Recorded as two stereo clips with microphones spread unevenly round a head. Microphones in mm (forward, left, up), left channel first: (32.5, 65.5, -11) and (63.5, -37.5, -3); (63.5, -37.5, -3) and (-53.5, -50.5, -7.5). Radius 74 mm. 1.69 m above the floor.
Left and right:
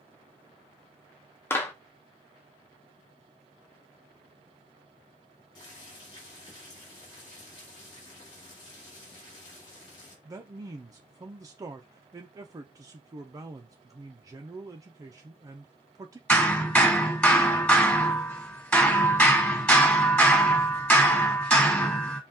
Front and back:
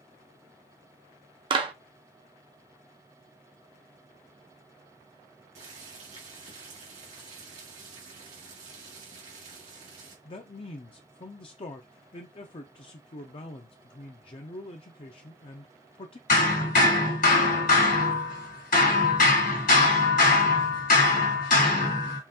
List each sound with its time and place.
1.5 s a clap: 175° left, 0.6 m
5.5 s boiling: 165° left, 1.9 m
10.2 s a man speaking: 25° right, 0.6 m
16.3 s hammering: 30° left, 2.5 m